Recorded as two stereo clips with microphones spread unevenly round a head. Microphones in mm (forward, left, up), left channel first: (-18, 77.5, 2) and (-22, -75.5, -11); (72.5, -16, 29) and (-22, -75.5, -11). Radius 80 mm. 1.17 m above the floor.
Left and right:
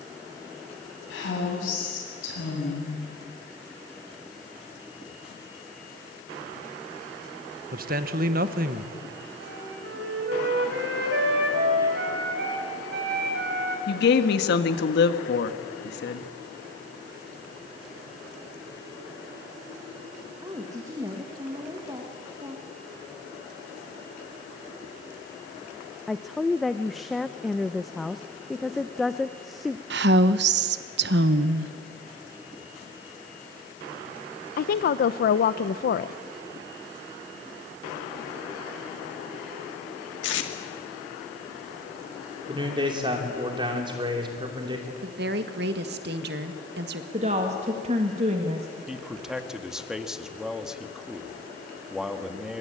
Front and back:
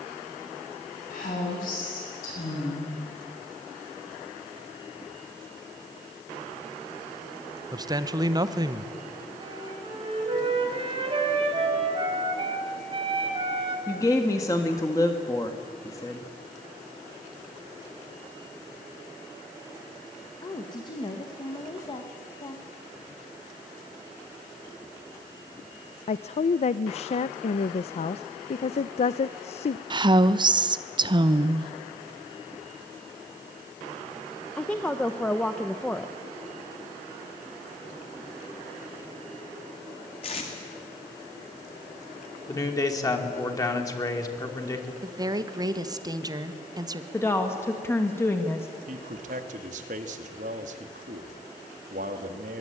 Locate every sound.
1.1 s a woman speaking: 70° left, 8.5 m
7.7 s a man speaking: 110° right, 1.1 m
9.4 s a flute: 100° right, 5.5 m
13.9 s a woman speaking: 105° left, 1.6 m
20.4 s a woman speaking: 25° right, 1.9 m
26.1 s a woman speaking: straight ahead, 0.5 m
29.9 s a woman speaking: 105° right, 0.7 m
34.6 s a woman speaking: 120° left, 0.6 m
40.2 s tape being pulled: 90° left, 2 m
42.5 s a man speaking: 30° right, 3 m
45.0 s a woman speaking: 100° right, 1.5 m
47.1 s a woman speaking: 40° right, 1.8 m
48.9 s a man speaking: straight behind, 1.6 m